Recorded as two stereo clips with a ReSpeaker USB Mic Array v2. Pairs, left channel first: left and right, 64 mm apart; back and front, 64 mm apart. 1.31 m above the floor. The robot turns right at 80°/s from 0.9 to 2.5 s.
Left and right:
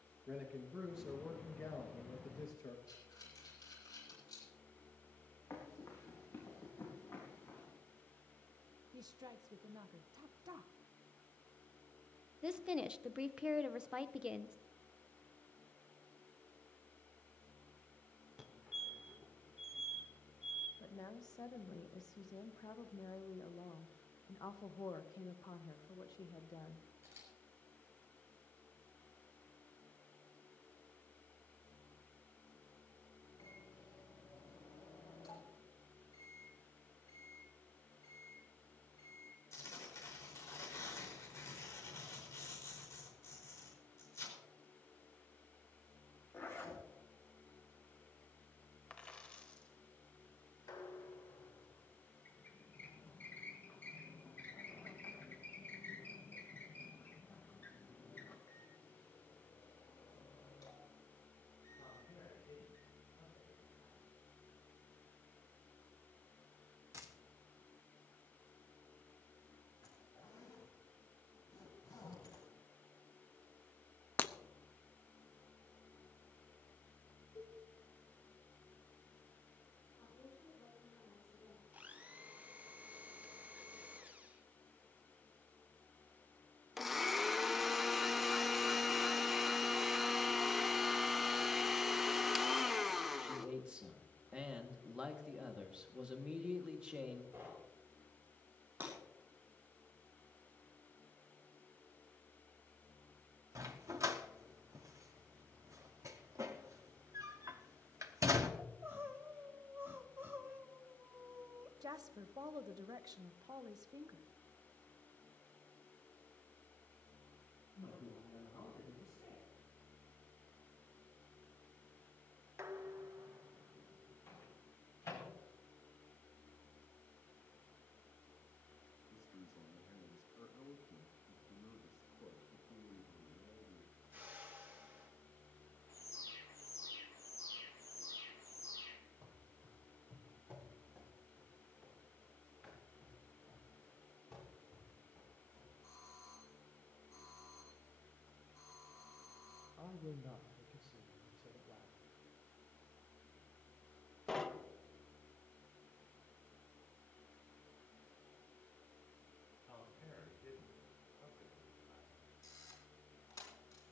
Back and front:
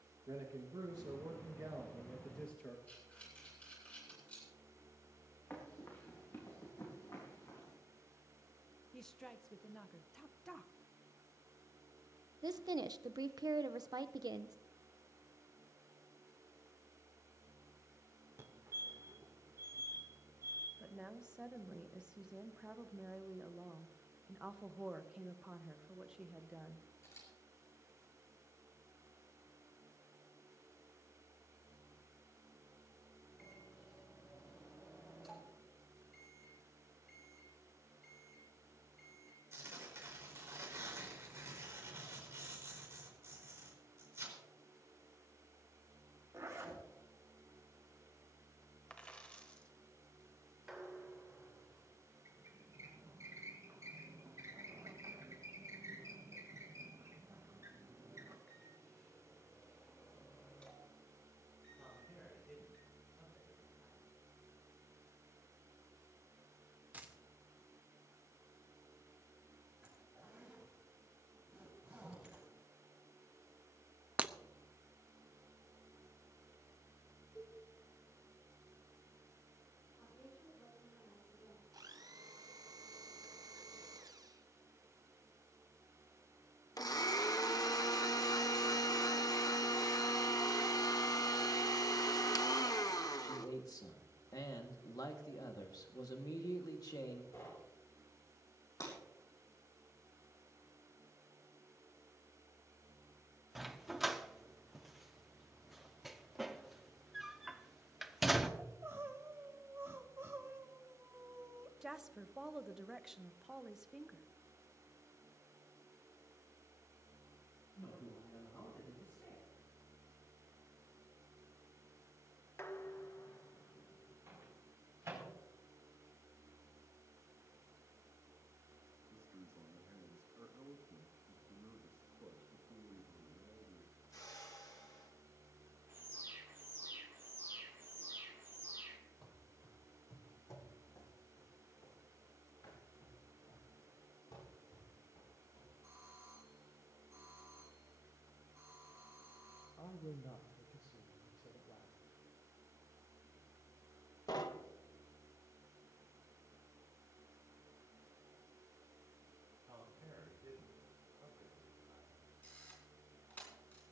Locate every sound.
0.3 s a man speaking: 15° right, 1.4 m; by 2.8 s 110° left, 1.4 m
2.9 s breathing: 110° left, 9 m
5.5 s running footsteps: 125° left, 4.5 m; by 7.7 s 140° left, 5 m
8.9 s a woman speaking: 100° right, 0.6 m
12.4 s a woman speaking: 15° right, 0.6 m
18.4 s a fire alarm: 10° right, 1.2 m
20.8 s a woman speaking: 75° left, 0.9 m
27.0 s a camera shutter: 135° right, 7 m
33.4 s a microwave: 90° left, 8 m
39.5 s tearing paper: 50° left, 4 m
46.3 s a zipper: 40° left, 4.5 m
48.9 s a dropped coin: 135° left, 1.1 m
50.7 s dishes clattering: 85° left, 3 m
52.2 s a squeak: 35° left, 2.5 m
58.5 s a microwave: 110° left, 3.5 m
61.8 s a man speaking: 95° left, 5 m
66.9 s a dropped coin: 60° right, 1.5 m
69.8 s a zipper: 75° left, 9.5 m
74.2 s breaking glass: 55° left, 0.7 m
77.3 s a cowbell: 90° left, 3 m
80.0 s a woman speaking: 130° left, 4.5 m
81.7 s a blender: 20° right, 0.6 m
86.8 s a blender: 175° right, 1.0 m
93.2 s a man speaking: 165° right, 1.5 m
97.3 s knocking: 145° right, 6 m
98.8 s breaking glass: 145° right, 7 m
103.5 s a dog barking: 85° right, 1.0 m
108.6 s crying: 40° right, 1.1 m
111.8 s a woman speaking: 80° right, 0.9 m
117.8 s a man speaking: 120° left, 8.5 m
122.6 s dishes clattering: 130° right, 0.7 m
124.3 s a microwave: 50° left, 5.5 m
129.1 s a man speaking: 50° left, 1.8 m
134.1 s a whoosh: 150° right, 1.5 m
135.9 s an alarm: 55° left, 7 m
139.2 s running footsteps: 95° right, 2 m; by 145.7 s 170° left, 9.5 m
145.8 s a doorbell: 50° left, 7.5 m
149.8 s a man speaking: 165° right, 1.0 m
154.3 s knocking: 175° left, 0.8 m
159.7 s a man speaking: 25° left, 4.5 m
162.4 s a camera shutter: 115° left, 5 m